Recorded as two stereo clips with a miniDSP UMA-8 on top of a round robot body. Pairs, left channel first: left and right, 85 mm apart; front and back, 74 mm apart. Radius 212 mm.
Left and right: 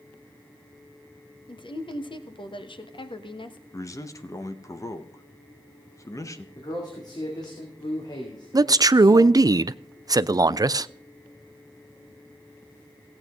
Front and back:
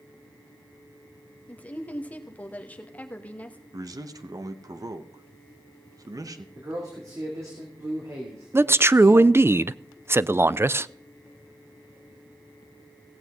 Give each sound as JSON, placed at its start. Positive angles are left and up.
{"t": 1.5, "sound": "a woman speaking", "azimuth_deg": 70, "distance_m": 1.1}
{"t": 3.7, "sound": "a man speaking", "azimuth_deg": 140, "distance_m": 1.0}
{"t": 6.5, "sound": "a man speaking", "azimuth_deg": 130, "distance_m": 2.5}
{"t": 8.5, "sound": "a man speaking", "azimuth_deg": -125, "distance_m": 0.5}